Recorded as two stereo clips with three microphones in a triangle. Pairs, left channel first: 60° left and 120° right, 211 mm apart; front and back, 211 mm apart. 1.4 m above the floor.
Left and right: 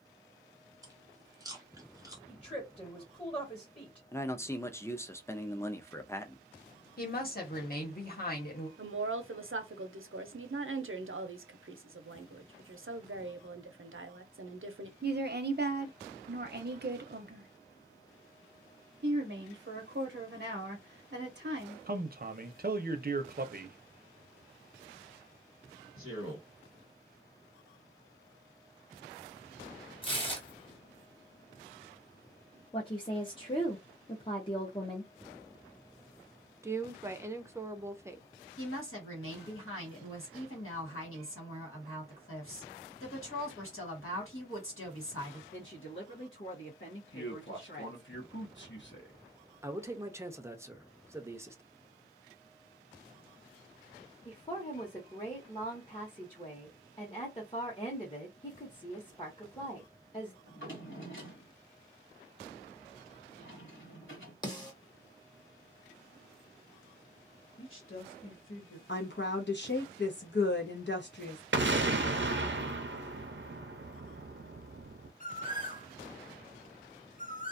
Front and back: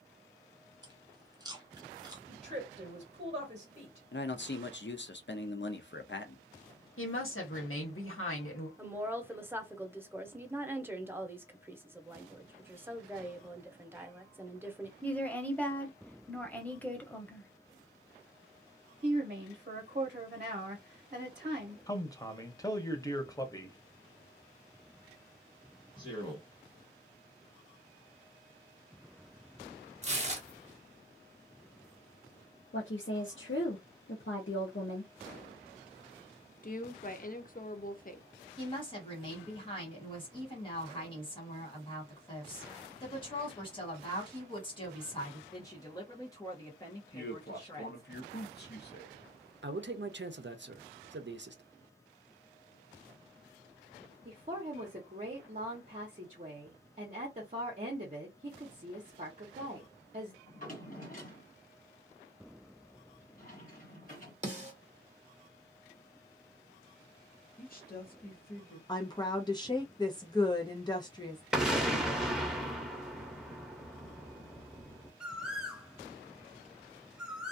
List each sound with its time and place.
0.8 s chewing: 155° right, 0.8 m
2.3 s a woman speaking: 125° left, 1.2 m
4.1 s a man speaking: 20° right, 0.5 m
7.0 s a woman speaking: 15° left, 1.1 m
8.8 s a woman speaking: 100° right, 0.6 m
15.0 s a woman speaking: 80° right, 0.7 m
19.0 s a woman speaking: 135° right, 0.7 m
21.9 s a man speaking: 70° right, 0.6 m
26.0 s a man speaking: 70° left, 1.5 m
30.0 s tearing paper: 125° left, 1.0 m
32.7 s a woman speaking: 5° right, 0.6 m
36.6 s a woman speaking: 40° right, 0.5 m
38.6 s a woman speaking: 65° left, 1.5 m
45.5 s a woman speaking: 75° left, 0.9 m
47.1 s a man speaking: 35° left, 0.9 m
49.6 s a man speaking: 165° left, 0.5 m
54.2 s a woman speaking: 125° left, 0.9 m
60.4 s a drawer: 50° left, 1.5 m
64.4 s a snare drum: 125° left, 1.2 m
67.6 s a woman speaking: 45° left, 1.1 m
68.9 s a woman speaking: 70° left, 0.6 m
71.5 s an explosion: 95° right, 0.6 m
75.2 s a bird: 95° left, 0.6 m